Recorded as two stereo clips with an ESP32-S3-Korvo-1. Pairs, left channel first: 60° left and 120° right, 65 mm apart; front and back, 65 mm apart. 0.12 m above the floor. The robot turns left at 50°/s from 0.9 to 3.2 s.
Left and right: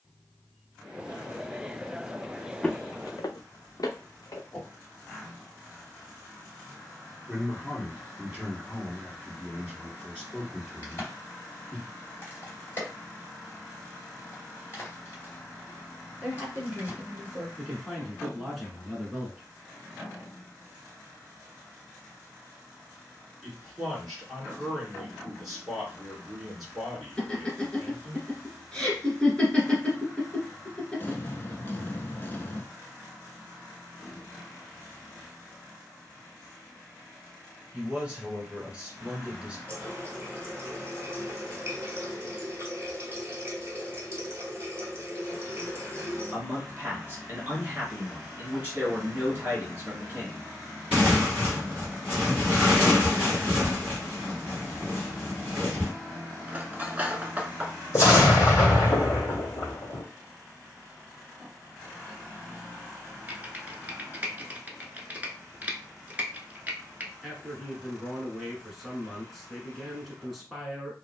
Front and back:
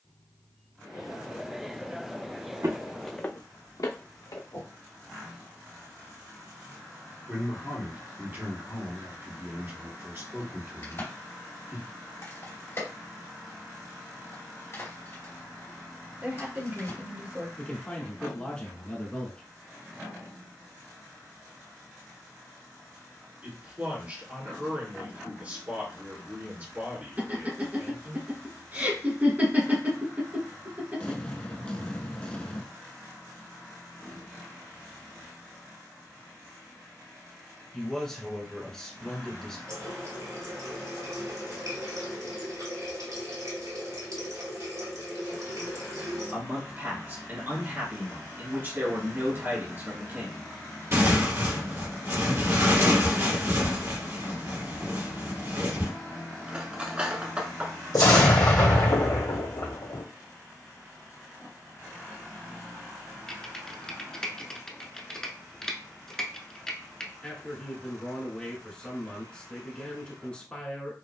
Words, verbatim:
When Muhammad returned home after the angel had first spoken to him, there had been drinking before. We can find you good lodging in another village. It plunged unerringly through the spot where Brienne's body lay. He was, however, of splendid disposition. A month passed, an unhappy month, in which there were no tidings from the king. After he had been drawn away for some months, they began to conspire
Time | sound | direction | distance
2.6 | footsteps | 145° left | 0.5 m
4.5 | a whoosh | 25° right | 2 m
7.3 | a man speaking | 175° left | 1.7 m
10.8 | a crack | 15° left | 2.5 m
16.2 | a woman speaking | 175° right | 1.8 m
17.6 | a man speaking | 20° right | 1.0 m
23.4 | a man speaking | 155° left | 1.7 m
27.2 | laughter | 135° left | 1.7 m
31.0 | an explosion | 50° left | 0.7 m
37.7 | a man speaking | 65° right | 1.2 m
39.7 | a running tap | 165° right | 1.5 m
46.3 | a man speaking | 160° right | 1.8 m
50.9 | tearing paper | straight behind | 2 m
56.5 | cutlery clinking | 140° right | 0.7 m
57.9 | an explosion | 15° left | 1.7 m
63.3 | typing on a keyboard | 75° right | 0.6 m
67.2 | a man speaking | 30° right | 1.2 m